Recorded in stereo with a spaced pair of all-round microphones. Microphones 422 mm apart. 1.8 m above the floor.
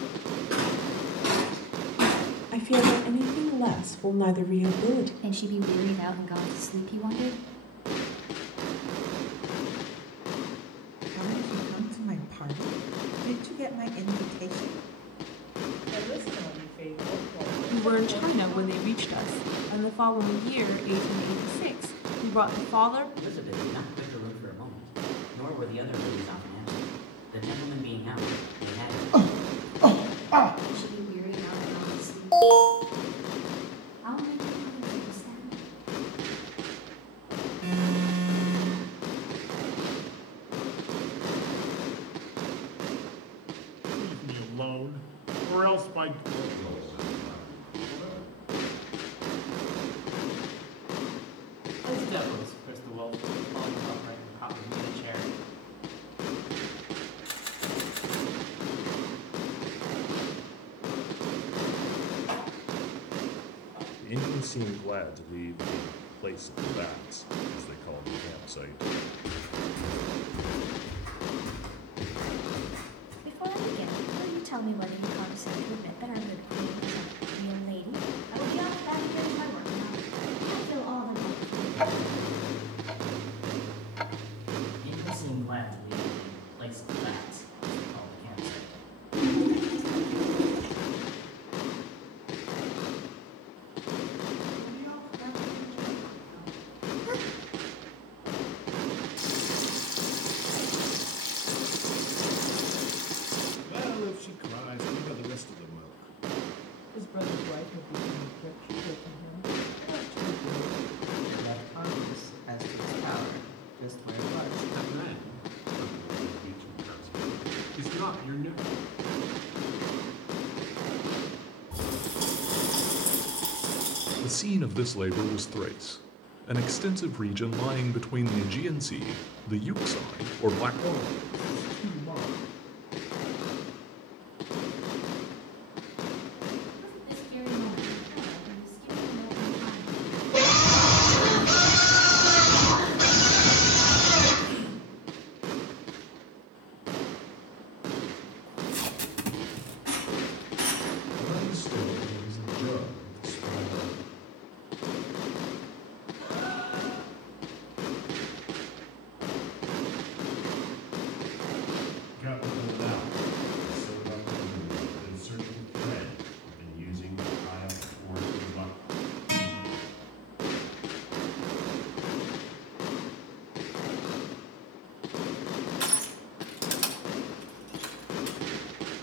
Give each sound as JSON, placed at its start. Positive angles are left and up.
{"t": 0.5, "sound": "footsteps", "side_deg": -35, "distance_m": 3.5}
{"t": 2.5, "sound": "a woman speaking", "side_deg": 20, "distance_m": 1.2}
{"t": 5.2, "sound": "a woman speaking", "side_deg": -75, "distance_m": 1.1}
{"t": 11.1, "sound": "a woman speaking", "side_deg": -25, "distance_m": 1.5}
{"t": 15.9, "sound": "a woman speaking", "side_deg": 5, "distance_m": 3.0}
{"t": 17.7, "sound": "a woman speaking", "side_deg": 45, "distance_m": 0.6}
{"t": 23.1, "sound": "a man speaking", "side_deg": -70, "distance_m": 4.0}
{"t": 29.1, "sound": "a shout", "side_deg": -60, "distance_m": 0.6}
{"t": 30.6, "sound": "a woman speaking", "side_deg": -45, "distance_m": 5.0}
{"t": 32.3, "sound": "an alarm", "side_deg": 10, "distance_m": 0.7}
{"t": 34.0, "sound": "a woman speaking", "side_deg": -85, "distance_m": 4.5}
{"t": 37.6, "sound": "an alarm", "side_deg": -65, "distance_m": 4.0}
{"t": 44.0, "sound": "a man speaking", "side_deg": -40, "distance_m": 1.0}
{"t": 46.3, "sound": "a man speaking", "side_deg": -70, "distance_m": 5.5}
{"t": 51.8, "sound": "a man speaking", "side_deg": -10, "distance_m": 3.0}
{"t": 57.2, "sound": "a camera shutter", "side_deg": 15, "distance_m": 2.0}
{"t": 62.3, "sound": "dishes clattering", "side_deg": -20, "distance_m": 1.5}
{"t": 64.0, "sound": "a man speaking", "side_deg": 25, "distance_m": 0.7}
{"t": 69.2, "sound": "footsteps", "side_deg": -40, "distance_m": 4.5}
{"t": 73.2, "sound": "a woman speaking", "side_deg": -60, "distance_m": 1.4}
{"t": 78.3, "sound": "a woman speaking", "side_deg": -65, "distance_m": 3.5}
{"t": 81.8, "sound": "ticking", "side_deg": 0, "distance_m": 1.0}
{"t": 84.8, "sound": "a man speaking", "side_deg": -60, "distance_m": 5.5}
{"t": 89.2, "sound": "a splash", "side_deg": -15, "distance_m": 0.8}
{"t": 94.5, "sound": "a woman speaking", "side_deg": -60, "distance_m": 5.0}
{"t": 97.0, "sound": "a gasp", "side_deg": -10, "distance_m": 1.1}
{"t": 99.2, "sound": "frying", "side_deg": 55, "distance_m": 0.7}
{"t": 103.7, "sound": "a man speaking", "side_deg": 20, "distance_m": 1.2}
{"t": 106.9, "sound": "a woman speaking", "side_deg": 30, "distance_m": 0.9}
{"t": 111.3, "sound": "a man speaking", "side_deg": -55, "distance_m": 1.9}
{"t": 114.7, "sound": "a man speaking", "side_deg": -45, "distance_m": 1.8}
{"t": 121.7, "sound": "a pop", "side_deg": -80, "distance_m": 6.0}
{"t": 124.2, "sound": "a man speaking", "side_deg": 0, "distance_m": 0.6}
{"t": 130.8, "sound": "a man speaking", "side_deg": 25, "distance_m": 2.5}
{"t": 136.7, "sound": "a woman speaking", "side_deg": -75, "distance_m": 7.5}
{"t": 140.3, "sound": "a scream", "side_deg": 20, "distance_m": 1.6}
{"t": 144.5, "sound": "throat clearing", "side_deg": -65, "distance_m": 4.0}
{"t": 148.5, "sound": "tape being pulled", "side_deg": -80, "distance_m": 1.1}
{"t": 149.8, "sound": "a rattle", "side_deg": -70, "distance_m": 3.0}
{"t": 151.2, "sound": "a man speaking", "side_deg": -35, "distance_m": 3.0}
{"t": 156.2, "sound": "a gasp", "side_deg": -80, "distance_m": 7.5}
{"t": 162.2, "sound": "a man speaking", "side_deg": -50, "distance_m": 5.0}
{"t": 167.7, "sound": "a finger snap", "side_deg": -75, "distance_m": 5.5}
{"t": 169.3, "sound": "a guitar", "side_deg": -60, "distance_m": 7.0}
{"t": 175.8, "sound": "crushing", "side_deg": -40, "distance_m": 2.0}